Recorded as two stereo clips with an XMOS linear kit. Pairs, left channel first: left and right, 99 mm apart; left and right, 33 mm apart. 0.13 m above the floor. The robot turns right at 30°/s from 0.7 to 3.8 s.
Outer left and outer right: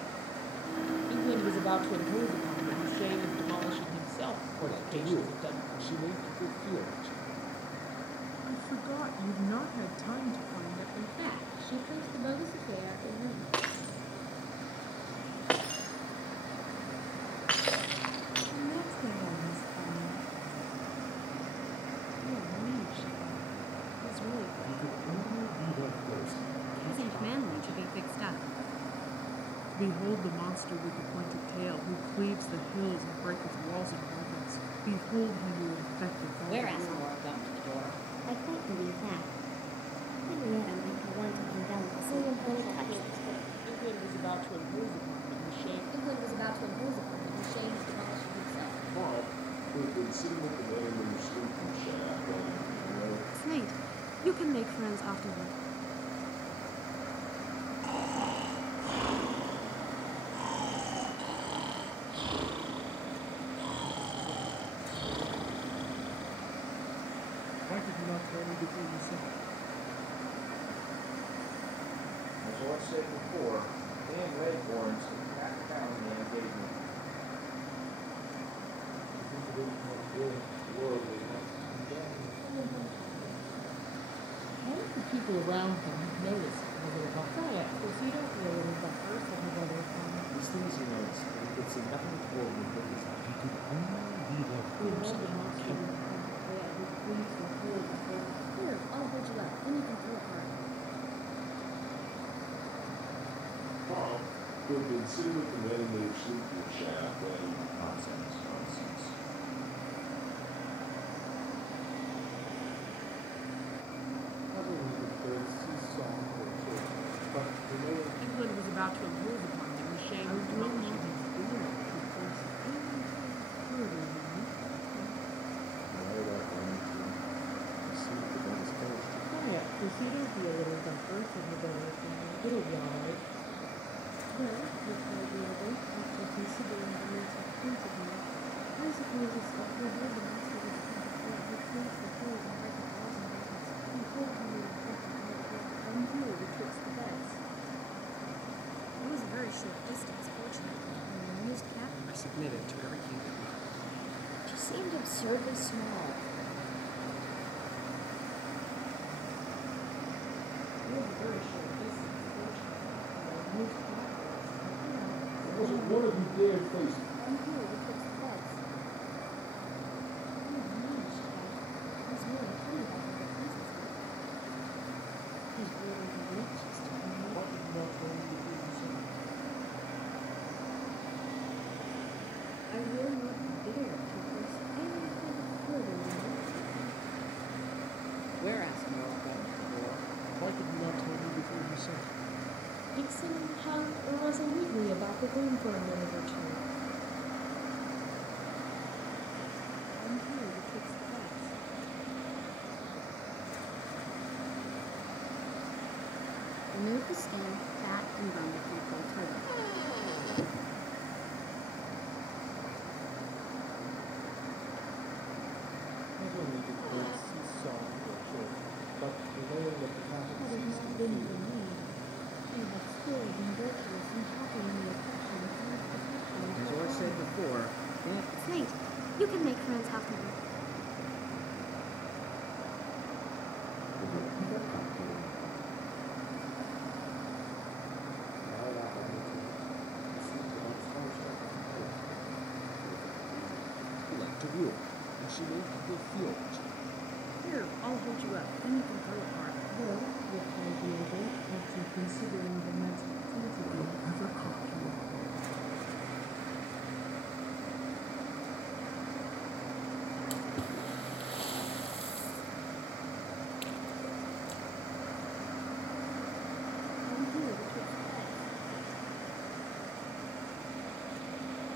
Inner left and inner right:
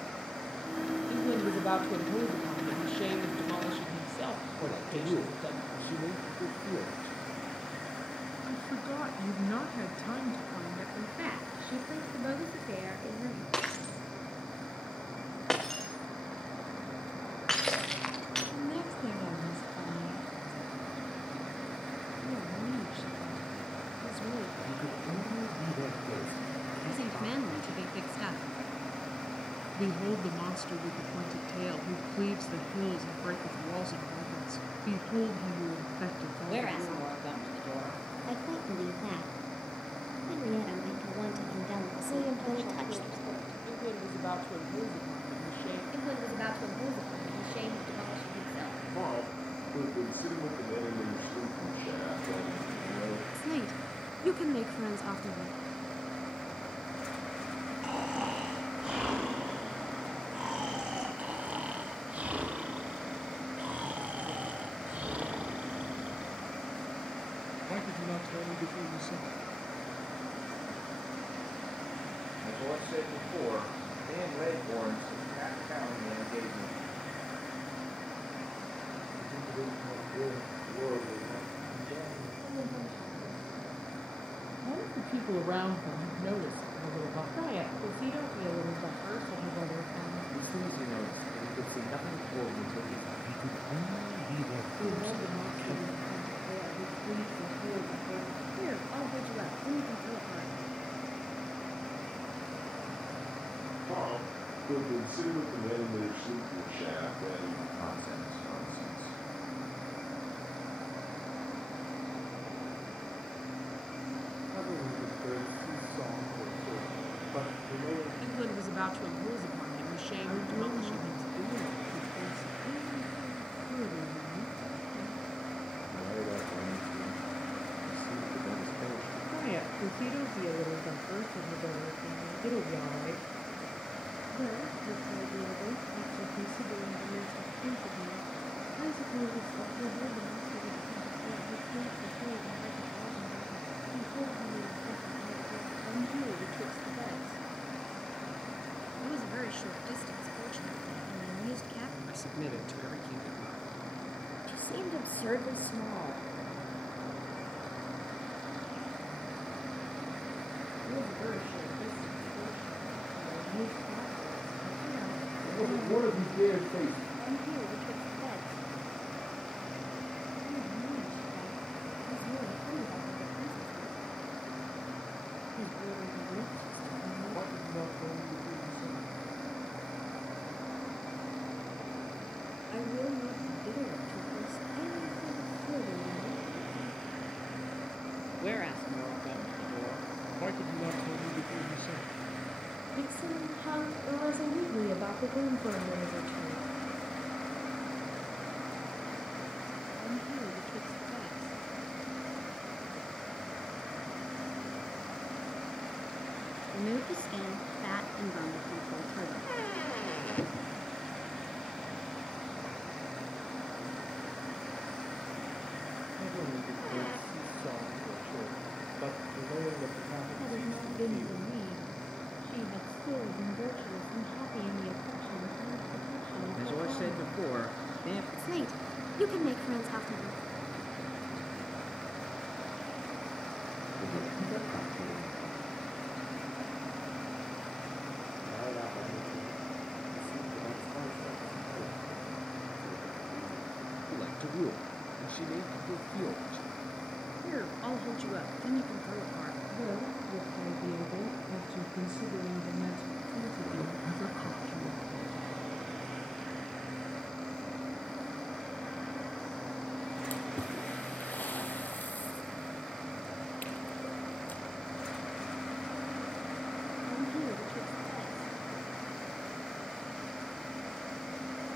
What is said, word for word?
Even when he was about to invade the property, he shamed of demolishing himself fortifications of done. I forgot you've not had time to find it. In fact, she placed the bogus affair in her room. The next thing I must find. Yeah, Manish. He's really good. Isn't manly to be fixed up. Behold the monster with the pointed tail, who cleaves the hills and breaketh walls and rapids. Behold him who infecteth all the world. We're asking more come to the door. I quite believe that. Henrietta might be wanting in delicacy when it touched them. England was about to impose upon him. England was about to impose upon him. He changed the policy himself. Bob, who had been sitting with the man in the street and said after all, you know. Slate, you can make friends afterward. Why did you not tell me before you said it? As I've said before, Dan Redhorn's in Pratt County when I gave me. I think it didn't come good. The world was not How did the people around him notice a little buffer? Yeah, because he don't feel a little buffer from his other opponent. These things he knows, but he could see nothing forward until he thought he could only be there first. He held the monster with the pointed tail, who cleaved the hills and breaketh. Here, I'll hold you up. Then you can pull apart. Carl, who had been sitting with the men in the shooting shaft when nonsense, nonsense. England was about to impose upon him the shame of demolishing his door to force anything further than you. Quiet, if he don't be a little buffer from his other opponent, it'll be alright. Well, replied the other, after considering the most expensive one, I suppose it's that we heard the master was going to say the truth and hold and break the walls and break it, and told him the infected and here betwixt the beds. It was a very short distance, fortunately, and then we as captain. I submitted to every kingdom. You seemed absurdly small. It was a very short distance, fortunately, and we as captain. One of you dared face it. I'm here betwixt the beds. Oh, Manish, he's really funny about the princess. He's really the richest. What did you not know you did yourself? I will not dare to force anything further than that. We're asking more come to the door. Why did you not tell me before you said it? It seemed how irresolutely about the game for a minute or two. I'm here to kick the back. Remove the skin, fat, and bone to control further. Everyone could see songs or good, but the way that the passage had not been for me. As I said before, damn. Slate, you can make friends afterward. Here, I'll hold you up, then you can throw it hard. Well, replied the other, after considering the magic entity ever caught you. I'm here to take the bed.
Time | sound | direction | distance
1.1 | a woman speaking | 100° left | 4 m
4.6 | a man speaking | 70° left (ahead or behind) | 4 m
8.5 | a woman speaking | 40° left (ahead or behind) | 1.6 m
11.0 | a woman speaking | 50° right (ahead or behind) | 2 m
13.5 | breaking glass | 15° left (ahead or behind) | 5.5 m
18.5 | a woman speaking | 25° left (ahead or behind) | 5 m
22.2 | a woman speaking | 5° left (ahead or behind) | 4.5 m
24.6 | a man speaking | 70° left (ahead or behind) | 9 m
26.9 | a woman speaking | 20° right (ahead or behind) | 1.1 m
29.8 | a woman speaking | 20° left (ahead or behind) | 1.2 m
36.5 | a woman speaking | centre (ahead or behind) | 4.5 m
38.3 | a woman speaking | 15° right (ahead or behind) | 3 m
42.1 | a woman speaking | 30° right (ahead or behind) | 2.5 m
43.7 | a woman speaking | 65° left (ahead or behind) | 3.5 m
45.9 | a woman speaking | 45° right (ahead or behind) | 2.5 m
48.9 | a man speaking | 75° left (ahead or behind) | 8 m
53.3 | a woman speaking | centre (ahead or behind) | 1.0 m
57.8 | snoring | 25° right (ahead or behind) | 7 m
61.2 | snoring | 50° right (ahead or behind) | 3.5 m
67.7 | a man speaking | 20° left (ahead or behind) | 2.5 m
72.4 | a man speaking | 55° right (ahead or behind) | 6.5 m
79.2 | a man speaking | 25° right (ahead or behind) | 6.5 m
82.4 | a woman speaking | 50° right (ahead or behind) | 7 m
84.6 | a woman speaking | 65° right (ahead or behind) | 4.5 m
87.3 | a woman speaking | 50° right (ahead or behind) | 3.5 m
90.3 | a man speaking | 60° left (ahead or behind) | 5 m
93.2 | a man speaking | 65° right (ahead or behind) | 3 m
94.8 | a woman speaking | 50° right (ahead or behind) | 6 m
98.6 | a woman speaking | 45° right (ahead or behind) | 1.9 m
103.8 | a man speaking | 50° right (ahead or behind) | 8.5 m
107.7 | a man speaking | 55° left (ahead or behind) | 6.5 m
114.5 | a man speaking | 65° right (ahead or behind) | 7 m
118.2 | a woman speaking | 15° right (ahead or behind) | 1.8 m
120.3 | a woman speaking | 10° right (ahead or behind) | 1.5 m
125.9 | a man speaking | 50° left (ahead or behind) | 3 m
129.3 | a woman speaking | 45° left (ahead or behind) | 2 m
134.3 | a woman speaking | 35° left (ahead or behind) | 2.0 m
139.8 | a woman speaking | 30° left (ahead or behind) | 1.6 m
145.8 | a woman speaking | 25° right (ahead or behind) | 2 m
149.0 | a woman speaking | 30° left (ahead or behind) | 1.3 m
152.1 | a man speaking | 5° left (ahead or behind) | 1.7 m
154.5 | a woman speaking | 60° left (ahead or behind) | 2 m
160.9 | a woman speaking | 80° right | 6.5 m
165.4 | a man speaking | 75° left (ahead or behind) | 5.5 m
167.2 | a woman speaking | 40° right (ahead or behind) | 2.5 m
170.5 | a woman speaking | 60° left (ahead or behind) | 6.5 m
175.6 | a woman speaking | 75° left (ahead or behind) | 4.5 m
177.3 | a man speaking | 70° left (ahead or behind) | 9.5 m
182.7 | a woman speaking | 10° right (ahead or behind) | 2.5 m
188.4 | a woman speaking | 35° left (ahead or behind) | 2 m
190.4 | a man speaking | 50° left (ahead or behind) | 2 m
193.0 | a woman speaking | 70° right (ahead or behind) | 4.5 m
199.9 | a woman speaking | 25° left (ahead or behind) | 1.2 m
206.7 | a woman speaking | 35° left (ahead or behind) | 1.6 m
209.5 | a squeak | 50° left (ahead or behind) | 1.0 m
216.2 | a man speaking | 50° right (ahead or behind) | 3.5 m
220.4 | a woman speaking | 45° left (ahead or behind) | 3 m
226.6 | a man speaking | 35° left (ahead or behind) | 1.5 m
228.3 | a woman speaking | 5° left (ahead or behind) | 1.7 m
234.0 | a man speaking | 70° left (ahead or behind) | 6 m
238.4 | a man speaking | 85° left | 8.5 m
244.1 | a man speaking | 45° left (ahead or behind) | 1.7 m
247.4 | a woman speaking | 20° left (ahead or behind) | 1.8 m
249.7 | a woman speaking | 25° right (ahead or behind) | 4 m
253.6 | a man speaking | 25° left (ahead or behind) | 1.8 m
260.3 | a splash | 75° left (ahead or behind) | 3 m
267.0 | a woman speaking | 15° left (ahead or behind) | 2 m